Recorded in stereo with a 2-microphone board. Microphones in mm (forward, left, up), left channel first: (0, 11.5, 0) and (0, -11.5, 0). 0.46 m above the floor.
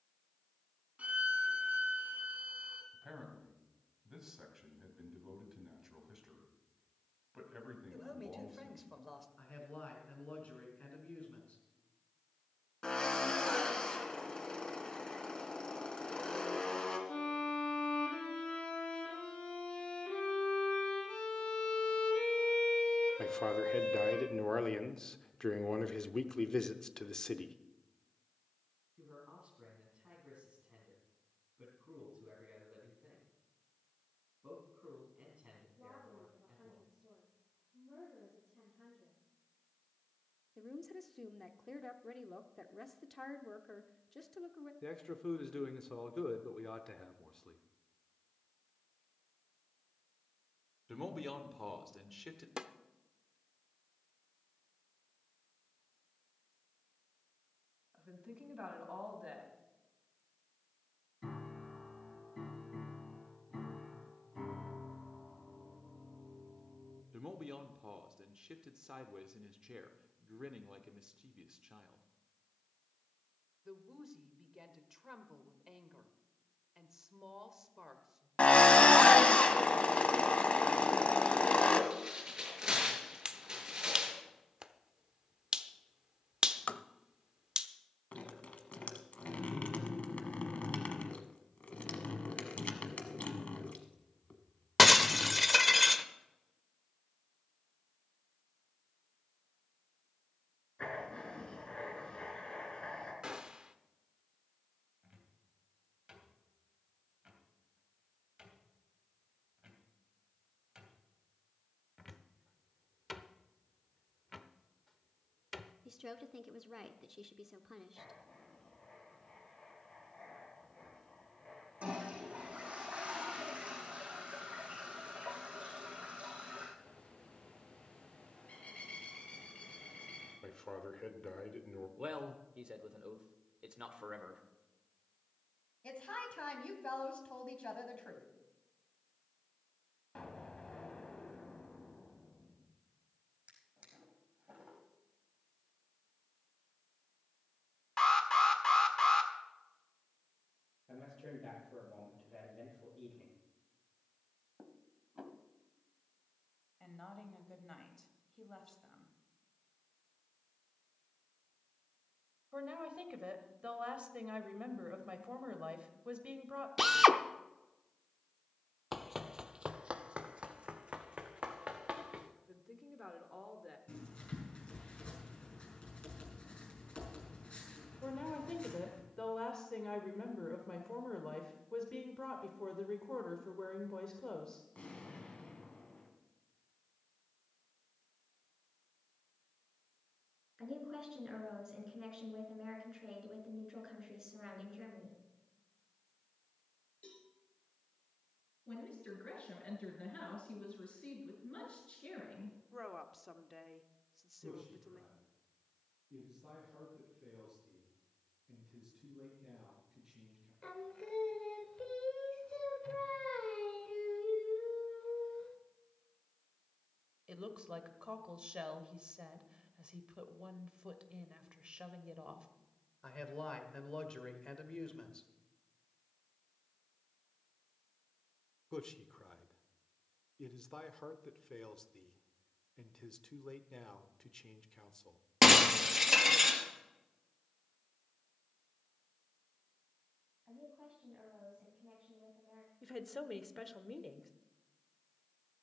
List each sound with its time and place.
1.0 s a violin: 80° right, 3 m
2.9 s a man speaking: 15° right (ahead or behind), 3 m
7.9 s a man speaking: 5° left (ahead or behind), 1.7 m
9.4 s a man speaking: 75° left (ahead or behind), 5 m
12.8 s a drill: 40° left (ahead or behind), 3.5 m
17.1 s a violin: 65° left (ahead or behind), 6.5 m
23.2 s a man speaking: 30° left (ahead or behind), 0.8 m
29.0 s a man speaking: 50° right (ahead or behind), 3.5 m
35.8 s a woman speaking: 20° left (ahead or behind), 9 m
40.6 s a woman speaking: 10° left (ahead or behind), 0.9 m
44.8 s a man speaking: 30° left (ahead or behind), 0.8 m
50.9 s a man speaking: centre (ahead or behind), 1.5 m
52.6 s a snare drum: 35° right (ahead or behind), 0.6 m
57.9 s a woman speaking: 55° right (ahead or behind), 3.5 m
61.2 s a piano: 5° left (ahead or behind), 1.3 m
67.1 s a man speaking: 30° right (ahead or behind), 0.9 m
73.7 s a woman speaking: 20° right (ahead or behind), 1.5 m
78.4 s a drill: 65° left (ahead or behind), 1.6 m
81.9 s tearing paper: 30° right (ahead or behind), 7.5 m
83.2 s a finger snap: 35° right (ahead or behind), 0.9 m
86.7 s tapping: 70° left (ahead or behind), 0.6 m
88.1 s dripping: 75° left (ahead or behind), 1.1 m
94.8 s breaking glass: centre (ahead or behind), 0.6 m
100.8 s writing: 45° left (ahead or behind), 3.5 m
103.2 s a gunshot: 35° right (ahead or behind), 0.8 m
105.0 s a cupboard door: 30° right (ahead or behind), 3 m
112.0 s a cupboard door: 10° left (ahead or behind), 0.7 m
115.8 s a woman speaking: 15° right (ahead or behind), 0.8 m
118.0 s writing: 40° left (ahead or behind), 8 m
121.8 s a toilet flushing: 60° right (ahead or behind), 5.5 m
126.8 s a bird: 85° left, 5.5 m
130.4 s a man speaking: 35° left (ahead or behind), 1.8 m
132.0 s a man speaking: 45° right (ahead or behind), 1.2 m
135.8 s a woman speaking: 60° left (ahead or behind), 2.5 m
140.2 s an explosion: 45° left (ahead or behind), 2 m
143.5 s a drawer: 65° right (ahead or behind), 4.5 m
148.0 s an alarm: 30° left (ahead or behind), 1.6 m
150.9 s a man speaking: 20° left (ahead or behind), 9 m
154.6 s dishes clattering: 30° right (ahead or behind), 1.6 m
156.8 s a woman speaking: 20° left (ahead or behind), 2 m
162.5 s a woman speaking: 60° right (ahead or behind), 1.7 m
166.8 s a drill: 10° right (ahead or behind), 0.6 m
168.9 s running footsteps: 5° right (ahead or behind), 0.6 m; by 172.3 s 55° right (ahead or behind), 2 m
172.4 s a woman speaking: 15° right (ahead or behind), 1.1 m
173.9 s writing: 60° left (ahead or behind), 5.5 m
178.0 s a woman speaking: 30° left (ahead or behind), 1.5 m
184.8 s an explosion: 65° left (ahead or behind), 3.5 m
190.6 s a woman speaking: 25° right (ahead or behind), 5.5 m
197.0 s a cowbell: 75° left (ahead or behind), 4 m
198.7 s a woman speaking: 60° left (ahead or behind), 7 m
202.7 s a woman speaking: 5° right (ahead or behind), 0.9 m
204.4 s a man speaking: 25° right (ahead or behind), 7 m
210.6 s singing: 45° left (ahead or behind), 1.6 m
217.3 s a woman speaking: 45° right (ahead or behind), 1.6 m
223.0 s a man speaking: 35° left (ahead or behind), 1.6 m
228.7 s a man speaking: 25° left (ahead or behind), 0.9 m
235.4 s breaking glass: 15° right (ahead or behind), 3 m
240.4 s a woman speaking: 45° right (ahead or behind), 3 m
242.8 s a woman speaking: 5° left (ahead or behind), 1.0 m